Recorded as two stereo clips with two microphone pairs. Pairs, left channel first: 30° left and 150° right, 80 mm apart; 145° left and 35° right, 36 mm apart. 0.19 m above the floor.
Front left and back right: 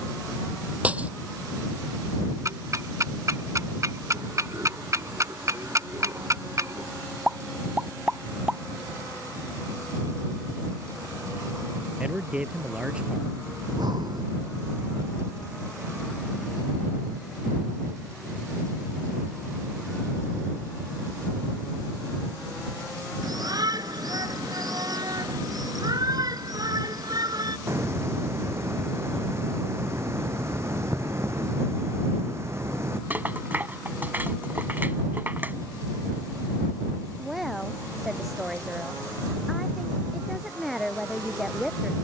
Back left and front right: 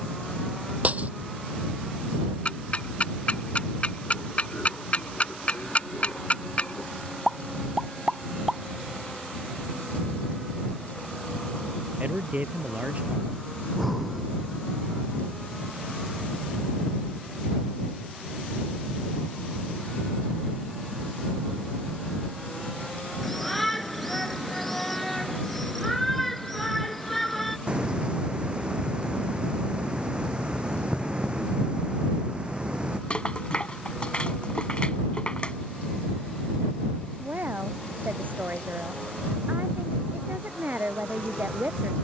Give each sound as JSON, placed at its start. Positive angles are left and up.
{"t": 0.8, "sound": "breaking glass", "azimuth_deg": -75}
{"t": 2.5, "sound": "ticking", "azimuth_deg": 180}
{"t": 7.3, "sound": "a pop", "azimuth_deg": -100}
{"t": 12.0, "sound": "a man speaking", "azimuth_deg": -75}
{"t": 13.6, "sound": "breathing", "azimuth_deg": -120}
{"t": 23.2, "sound": "a shout", "azimuth_deg": -130}
{"t": 27.7, "sound": "a hiss", "azimuth_deg": -95}
{"t": 33.1, "sound": "a rattle", "azimuth_deg": 170}
{"t": 37.2, "sound": "a woman speaking", "azimuth_deg": -60}